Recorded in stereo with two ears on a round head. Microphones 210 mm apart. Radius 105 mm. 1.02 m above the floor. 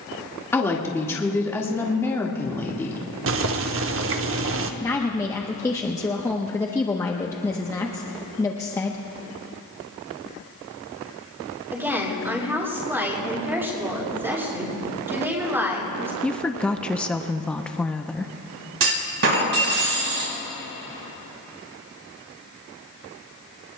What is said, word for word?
I like to be treated as an American lady. I have made application to a home for the feeble-minded, Missus Max, Noakes said. Again, on how slight and perishable a possession do they rely? You forgot yourself in thought for another.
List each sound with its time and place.
0.5 s a woman speaking: 10° left (ahead or behind), 1.7 m
3.3 s boiling: 55° right (ahead or behind), 0.9 m
4.8 s a woman speaking: 10° left (ahead or behind), 0.9 m
11.7 s a woman speaking: 10° right (ahead or behind), 6 m
16.2 s a woman speaking: 5° left (ahead or behind), 0.6 m
18.8 s a clunk: 55° right (ahead or behind), 3 m